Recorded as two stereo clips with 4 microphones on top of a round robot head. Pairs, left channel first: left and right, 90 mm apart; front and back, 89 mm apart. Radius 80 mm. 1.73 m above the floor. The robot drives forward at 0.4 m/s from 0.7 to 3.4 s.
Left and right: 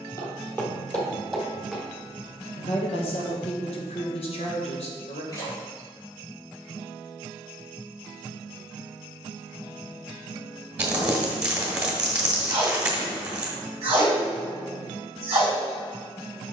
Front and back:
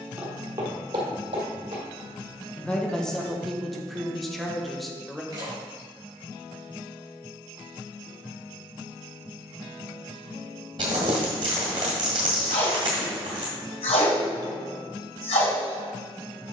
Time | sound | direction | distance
0.2 | footsteps | 125° left | 2 m
2.6 | a woman speaking | 75° left | 1.4 m
5.3 | a splash | 140° left | 3.5 m
10.8 | crumpling | 160° right | 1.8 m
12.5 | tape being pulled | 20° right | 2.5 m